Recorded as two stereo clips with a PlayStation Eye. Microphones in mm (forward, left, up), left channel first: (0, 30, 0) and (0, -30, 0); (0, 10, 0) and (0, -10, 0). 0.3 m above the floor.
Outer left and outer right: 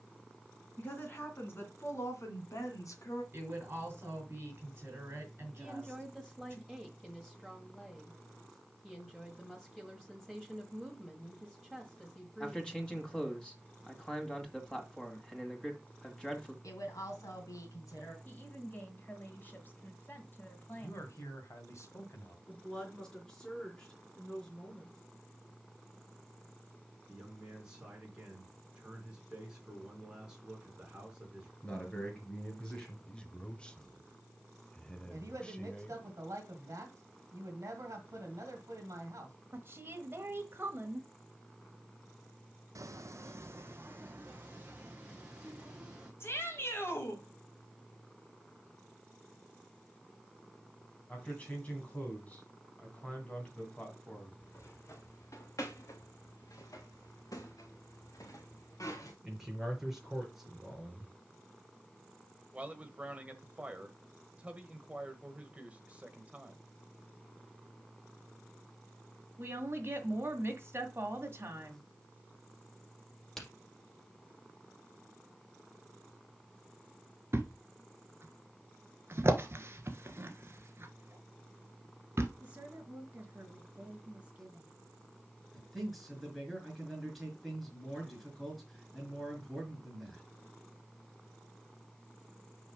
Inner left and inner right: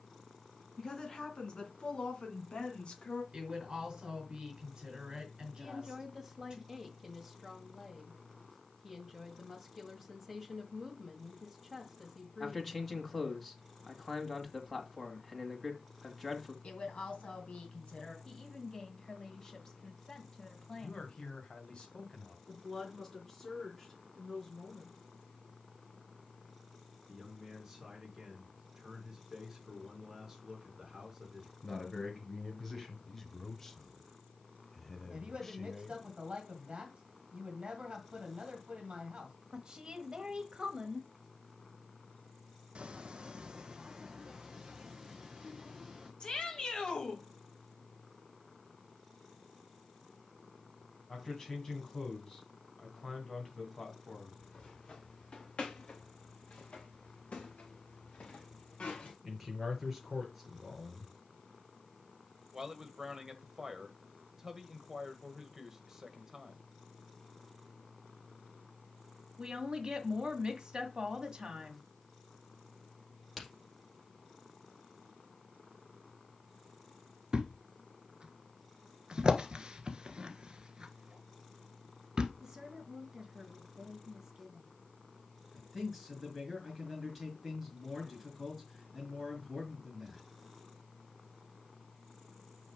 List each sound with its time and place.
0.8 s a woman speaking: 35° left (ahead or behind), 3 m; by 3.2 s 65° left (ahead or behind), 2.5 m
3.3 s a woman speaking: 35° right (ahead or behind), 4 m
5.6 s a woman speaking: 5° left (ahead or behind), 1.6 m
12.4 s a man speaking: 15° left (ahead or behind), 1.8 m
16.6 s a woman speaking: 65° left (ahead or behind), 3.5 m
18.2 s a woman speaking: 30° left (ahead or behind), 2.5 m
20.8 s a man speaking: 55° left (ahead or behind), 2.5 m
22.5 s a woman speaking: 10° left (ahead or behind), 4 m
27.1 s a man speaking: 15° right (ahead or behind), 4 m
31.6 s a man speaking: 15° left (ahead or behind), 4.5 m
33.1 s a man speaking: 15° left (ahead or behind), 1.0 m
35.1 s a man speaking: 50° right (ahead or behind), 2.5 m
39.5 s a woman speaking: 40° right (ahead or behind), 1.3 m
42.8 s footsteps: 65° right (ahead or behind), 0.8 m; by 46.1 s 15° right (ahead or behind), 2.5 m
46.2 s a shout: 45° left (ahead or behind), 2 m
51.1 s a man speaking: 25° left (ahead or behind), 3 m
54.4 s footsteps: 50° left (ahead or behind), 2 m; by 59.1 s 65° left (ahead or behind), 2.5 m
59.2 s a man speaking: 5° right (ahead or behind), 4 m
62.5 s a man speaking: 20° right (ahead or behind), 1.4 m
69.4 s a woman speaking: 40° right (ahead or behind), 2 m
73.4 s a crack: 10° left (ahead or behind), 4.5 m
77.3 s a thud: 45° right (ahead or behind), 1.1 m
82.4 s a woman speaking: 25° right (ahead or behind), 2.5 m
85.5 s a man speaking: centre (ahead or behind), 5 m